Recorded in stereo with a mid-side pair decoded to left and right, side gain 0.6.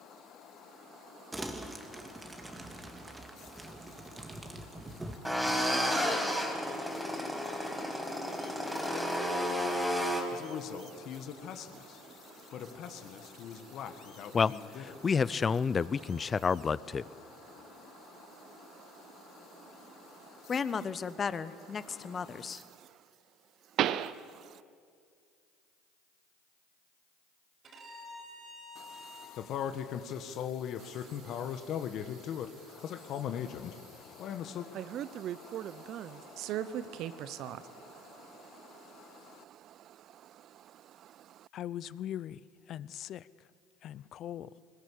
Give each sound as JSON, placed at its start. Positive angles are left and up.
{"t": 1.3, "sound": "crumpling", "azimuth_deg": -15, "distance_m": 2.0}
{"t": 5.2, "sound": "a drill", "azimuth_deg": -5, "distance_m": 4.0}
{"t": 10.3, "sound": "a man speaking", "azimuth_deg": 55, "distance_m": 1.6}
{"t": 14.3, "sound": "a man speaking", "azimuth_deg": 25, "distance_m": 0.6}
{"t": 20.5, "sound": "a woman speaking", "azimuth_deg": 30, "distance_m": 1.1}
{"t": 23.8, "sound": "a pop", "azimuth_deg": -60, "distance_m": 0.7}
{"t": 27.6, "sound": "a violin", "azimuth_deg": -40, "distance_m": 4.5}
{"t": 29.4, "sound": "a man speaking", "azimuth_deg": 55, "distance_m": 1.3}
{"t": 34.7, "sound": "a woman speaking", "azimuth_deg": -55, "distance_m": 0.6}
{"t": 36.4, "sound": "a woman speaking", "azimuth_deg": -65, "distance_m": 0.9}
{"t": 41.5, "sound": "a woman speaking", "azimuth_deg": 50, "distance_m": 0.6}